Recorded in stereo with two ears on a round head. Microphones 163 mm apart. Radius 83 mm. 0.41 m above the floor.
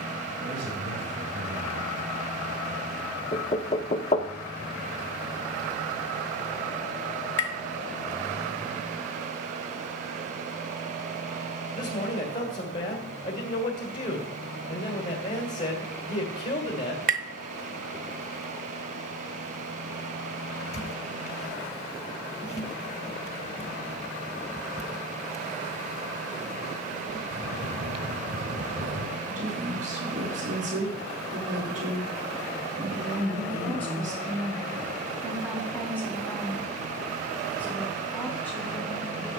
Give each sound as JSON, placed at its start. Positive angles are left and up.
{"t": 0.4, "sound": "a man speaking", "side_deg": -60, "distance_m": 7.0}
{"t": 3.3, "sound": "knocking", "side_deg": 35, "distance_m": 0.8}
{"t": 7.4, "sound": "tapping", "side_deg": 70, "distance_m": 1.3}
{"t": 11.7, "sound": "a man speaking", "side_deg": 45, "distance_m": 1.9}
{"t": 17.1, "sound": "tapping", "side_deg": -45, "distance_m": 0.7}
{"t": 20.7, "sound": "a squeak", "side_deg": 35, "distance_m": 0.7}
{"t": 27.3, "sound": "snoring", "side_deg": -50, "distance_m": 1.1}
{"t": 29.2, "sound": "a woman speaking", "side_deg": -45, "distance_m": 6.0}
{"t": 33.1, "sound": "a woman speaking", "side_deg": 10, "distance_m": 3.5}